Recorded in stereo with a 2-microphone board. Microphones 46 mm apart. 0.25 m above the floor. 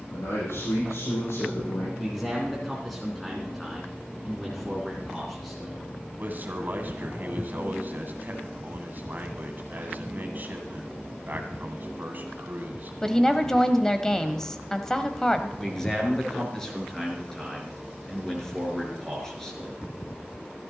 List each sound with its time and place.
0.1 s a man speaking: 75° left (ahead or behind), 7 m
2.0 s a man speaking: centre (ahead or behind), 3 m
6.2 s a man speaking: 45° right (ahead or behind), 2.5 m
13.0 s a woman speaking: 10° left (ahead or behind), 1.1 m
15.6 s a man speaking: 10° left (ahead or behind), 4 m